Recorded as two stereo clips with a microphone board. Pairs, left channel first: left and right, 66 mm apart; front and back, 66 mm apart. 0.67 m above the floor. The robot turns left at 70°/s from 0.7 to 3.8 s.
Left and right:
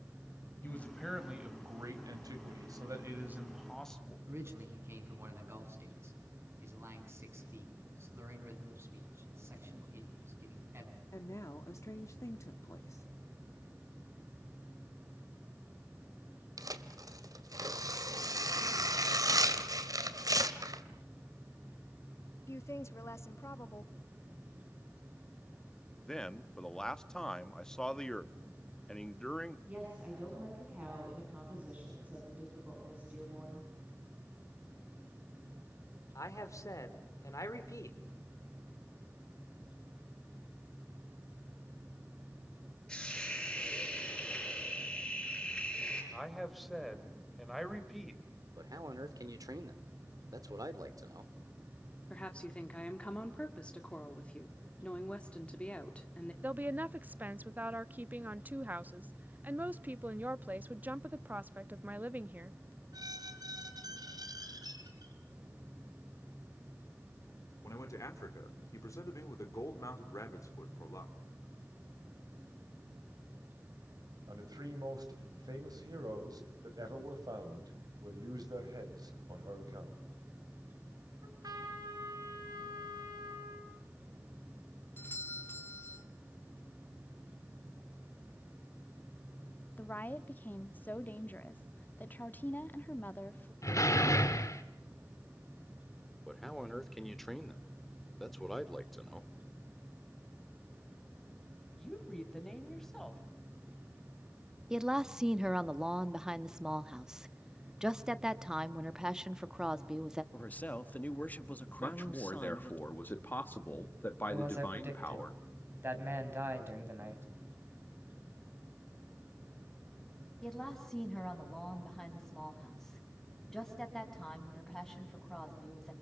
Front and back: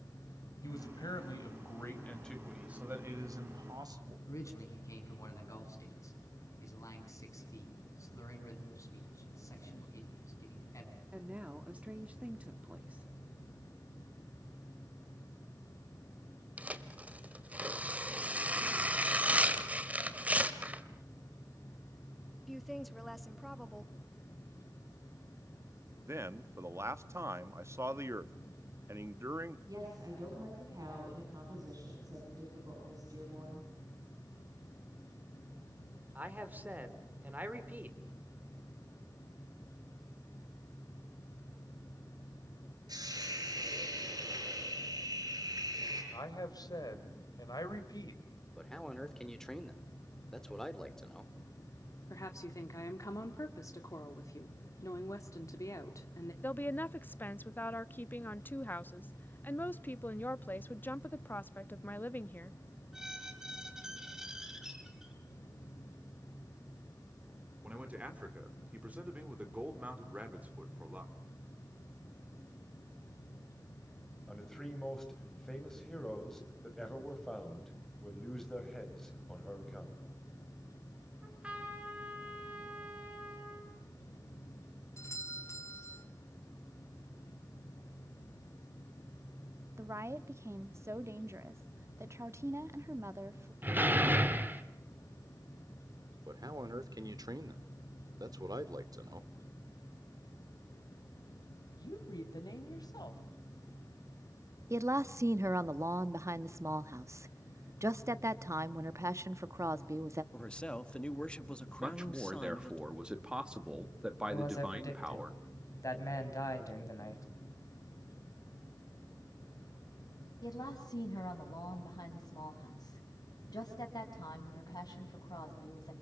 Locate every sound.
0.6 s a man speaking: 30° left, 3 m; by 4.2 s 175° left, 3 m
4.3 s a man speaking: 40° right, 7 m
11.1 s a woman speaking: 115° left, 1.2 m
16.6 s tearing paper: 115° right, 1.9 m
22.5 s a woman speaking: 90° left, 1.3 m
26.1 s a man speaking: 165° left, 0.9 m
29.7 s a woman speaking: 155° right, 7.5 m
36.1 s a man speaking: 120° left, 2.5 m
42.9 s a hiss: 170° left, 9 m
46.1 s a man speaking: straight ahead, 3.5 m
48.6 s a man speaking: 85° right, 2.5 m
52.1 s a woman speaking: 20° left, 1.7 m
56.4 s a woman speaking: 45° right, 0.6 m
62.9 s a squeak: 100° right, 3 m
67.6 s a man speaking: 115° left, 2.5 m
74.3 s a man speaking: 85° right, 5 m
81.2 s a trumpet: 110° right, 6.5 m
85.0 s a doorbell: 35° left, 3 m
89.8 s a woman speaking: 145° left, 1.0 m
93.6 s a door slam: 120° left, 1.8 m
96.3 s a man speaking: straight behind, 1.6 m
101.8 s a woman speaking: 5° left, 3.5 m
104.7 s a woman speaking: 165° right, 0.8 m
110.3 s a man speaking: 55° left, 1.3 m
111.8 s a man speaking: 115° left, 1.3 m
114.3 s a man speaking: 35° right, 4 m
120.4 s a woman speaking: 5° left, 5 m